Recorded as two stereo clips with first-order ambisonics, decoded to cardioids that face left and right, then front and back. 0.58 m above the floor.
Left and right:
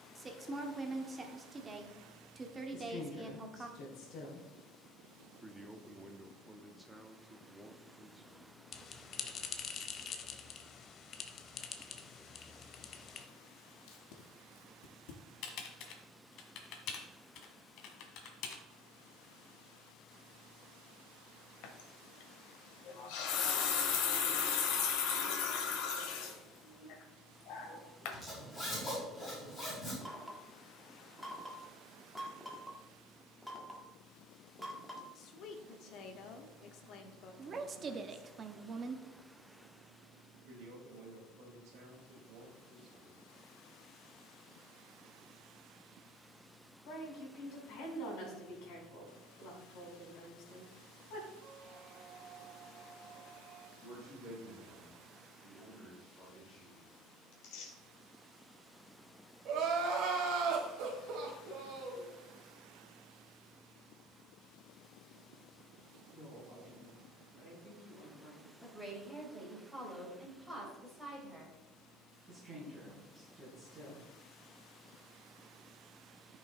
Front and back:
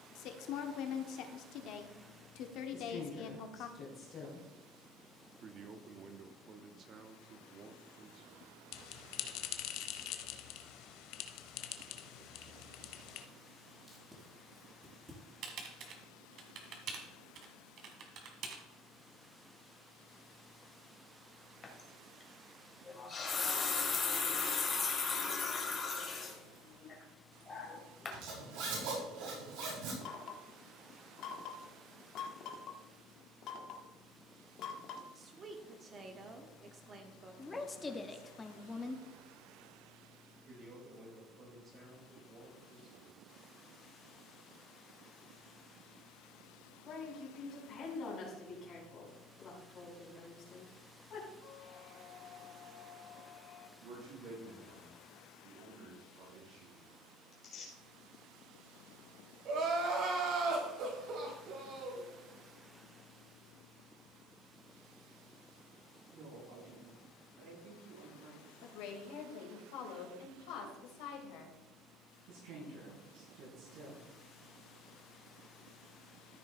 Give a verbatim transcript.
Six more women sentenced today to thirty days in Okata. Still. Through the open window, pointed sound to warm, please. Roasted it, explained the woman. Frank, you can depend on us to be careful, Bluff told him nervously. What? We're too late. The owner is our issue. Gray-haired lady followed and paused beside her. The stranger stood still.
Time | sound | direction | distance
0.1 | a woman speaking | 15° right | 1.1 m
2.7 | a woman speaking | 55° left | 2.5 m
5.4 | a man speaking | 175° right | 0.8 m
8.7 | a bell | 30° left | 0.7 m
13.9 | tape being pulled | 100° left | 2.5 m
15.4 | typing on a keyboard | 130° left | 1.5 m
21.6 | a running tap | 70° left | 1.5 m
28.1 | a zipper | 175° left | 4.5 m
30.0 | knocking | 5° left | 1.2 m
35.1 | a woman speaking | 120° left | 1.0 m
37.4 | a woman speaking | 60° right | 0.7 m
40.5 | a man speaking | 125° right | 2.5 m
46.9 | a woman speaking | 55° left | 3.5 m
51.4 | a squeak | 35° right | 0.7 m
53.8 | a man speaking | 160° left | 4.5 m
57.3 | tearing paper | 60° left | 3 m
59.5 | crying | 135° right | 2.0 m
66.1 | a woman speaking | 165° left | 4.5 m
68.6 | a woman speaking | straight ahead | 2.5 m
72.3 | a woman speaking | 170° right | 4.5 m